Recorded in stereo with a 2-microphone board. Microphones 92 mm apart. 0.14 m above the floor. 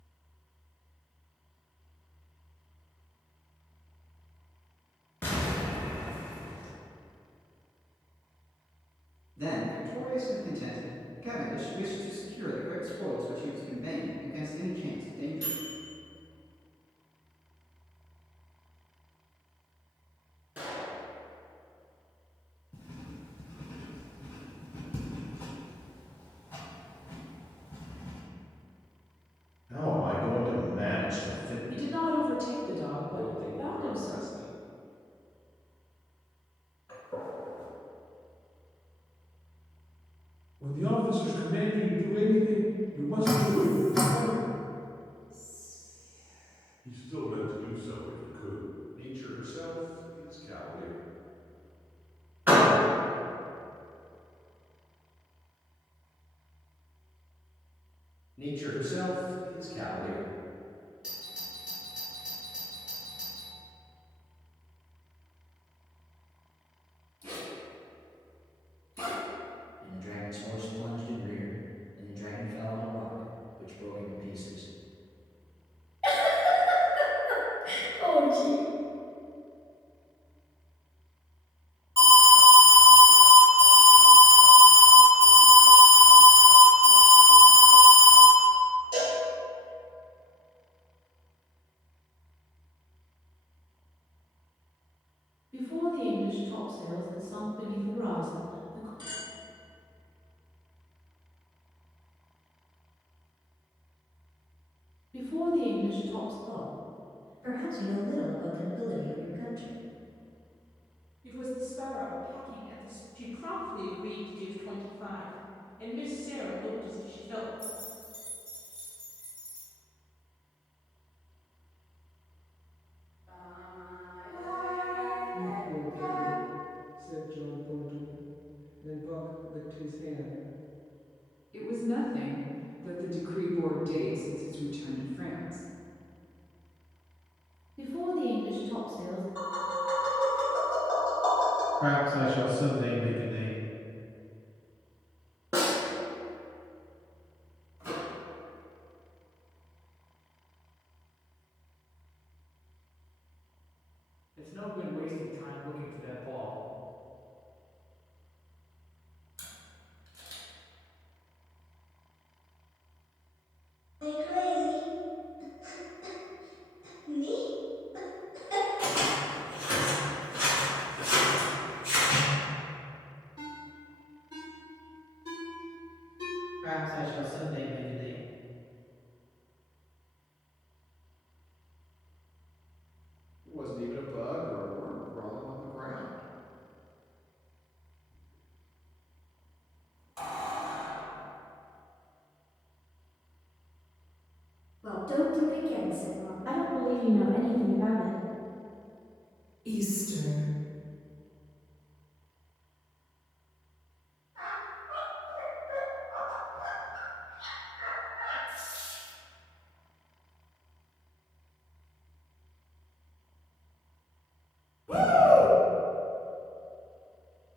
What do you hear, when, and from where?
5.2 s an explosion: 25° left (ahead or behind), 0.6 m
9.4 s a man speaking: 25° right (ahead or behind), 1.3 m
15.4 s a microwave: 50° right (ahead or behind), 1.3 m
20.6 s a gunshot: 20° right (ahead or behind), 0.5 m
22.7 s writing: 25° left (ahead or behind), 1.0 m
29.7 s a man speaking: 5° left (ahead or behind), 1.7 m
31.7 s a woman speaking: 20° right (ahead or behind), 1.2 m
33.1 s a man speaking: 20° left (ahead or behind), 1.5 m
36.9 s a gunshot: 30° left (ahead or behind), 0.8 m
40.6 s a man speaking: 25° right (ahead or behind), 1.4 m
43.2 s dripping: 5° left (ahead or behind), 0.6 m
45.3 s whispering: 15° left (ahead or behind), 1.3 m
46.8 s a man speaking: 25° right (ahead or behind), 1.5 m
48.9 s a man speaking: 20° left (ahead or behind), 1.1 m
52.5 s a door slam: 25° right (ahead or behind), 0.8 m
58.4 s a man speaking: 20° left (ahead or behind), 1.2 m
61.0 s a doorbell: 15° right (ahead or behind), 1.6 m
67.2 s a zipper: 25° left (ahead or behind), 1.0 m
69.8 s a man speaking: 5° left (ahead or behind), 1.2 m
76.0 s a giggle: 15° left (ahead or behind), 1.0 m
82.0 s an alarm: 30° left (ahead or behind), 0.9 m
88.9 s a cowbell: 60° right (ahead or behind), 1.1 m
95.5 s a woman speaking: 30° right (ahead or behind), 1.9 m
99.0 s a clink: 55° right (ahead or behind), 1.2 m
105.1 s a woman speaking: 15° left (ahead or behind), 1.4 m
106.5 s a woman speaking: 35° right (ahead or behind), 1.9 m
111.2 s a woman speaking: 20° right (ahead or behind), 1.7 m
113.2 s a woman speaking: 20° left (ahead or behind), 1.3 m
117.6 s keys jangling: 10° left (ahead or behind), 0.8 m
123.3 s singing: 40° right (ahead or behind), 1.7 m
125.3 s a woman speaking: 25° right (ahead or behind), 2.0 m
131.5 s a woman speaking: 15° left (ahead or behind), 1.4 m
137.8 s a woman speaking: 35° right (ahead or behind), 1.4 m
139.3 s tapping: 20° right (ahead or behind), 1.4 m
141.8 s a man speaking: 45° right (ahead or behind), 1.8 m
145.5 s a snare drum: 35° right (ahead or behind), 0.7 m
147.8 s a microwave: 25° right (ahead or behind), 1.1 m
154.4 s a man speaking: 15° left (ahead or behind), 1.3 m
159.4 s a camera shutter: 40° right (ahead or behind), 0.7 m
164.0 s laughter: 45° right (ahead or behind), 1.6 m
168.8 s scissors: 25° right (ahead or behind), 1.4 m
173.4 s a ringtone: 55° right (ahead or behind), 1.2 m
176.6 s a man speaking: 15° right (ahead or behind), 1.6 m
183.4 s a man speaking: centre (ahead or behind), 1.1 m
188.1 s a squeak: 5° right (ahead or behind), 1.4 m
194.8 s a woman speaking: 20° left (ahead or behind), 1.2 m
196.4 s a woman speaking: 30° right (ahead or behind), 1.4 m
199.7 s a woman speaking: centre (ahead or behind), 1.7 m
204.3 s a squeak: 50° right (ahead or behind), 1.2 m
208.5 s a dropped coin: 55° right (ahead or behind), 1.2 m
214.9 s a shout: 20° left (ahead or behind), 1.3 m